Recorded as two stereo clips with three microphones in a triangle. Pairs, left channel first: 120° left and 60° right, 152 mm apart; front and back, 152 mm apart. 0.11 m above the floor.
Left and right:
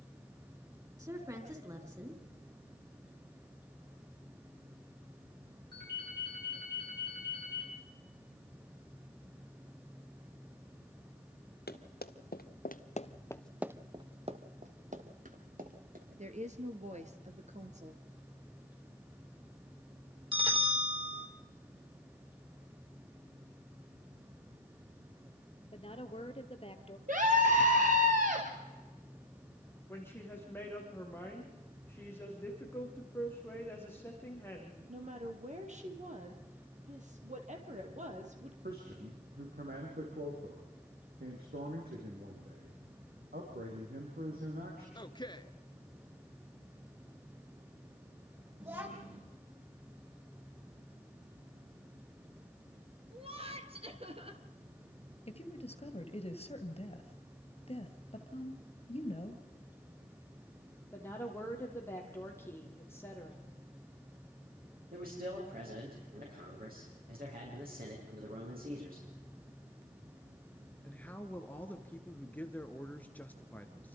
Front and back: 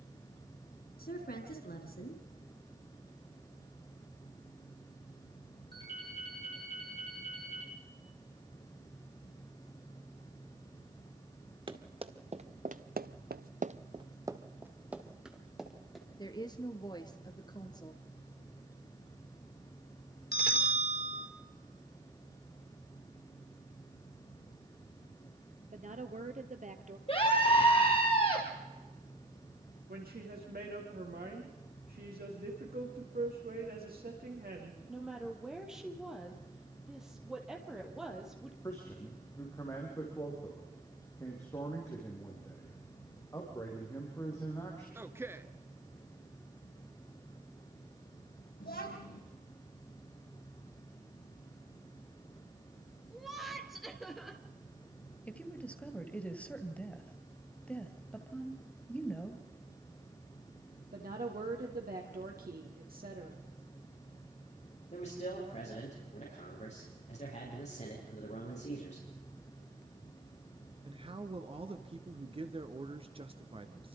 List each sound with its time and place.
1.0 s a woman speaking: 5° left, 4.5 m
5.7 s a ringtone: 60° right, 10 m
11.7 s running footsteps: 120° left, 2 m; by 16.1 s 90° right, 3.5 m
16.2 s a woman speaking: 55° right, 2 m
20.3 s a bell: 5° right, 4.5 m
25.7 s a woman speaking: 165° left, 1.9 m
27.1 s a scream: 50° right, 2.5 m
29.9 s a woman speaking: 165° right, 6 m
34.9 s a woman speaking: 95° right, 3.5 m
38.6 s a man speaking: 70° right, 4.5 m
45.0 s a man speaking: 125° left, 1.2 m
48.6 s a child speaking: 5° left, 4 m
53.1 s laughter: 90° right, 2.5 m
55.3 s a woman speaking: 80° left, 2 m
60.9 s a woman speaking: 165° right, 5 m
64.9 s a man speaking: 45° right, 6 m
70.8 s a man speaking: 165° right, 1.3 m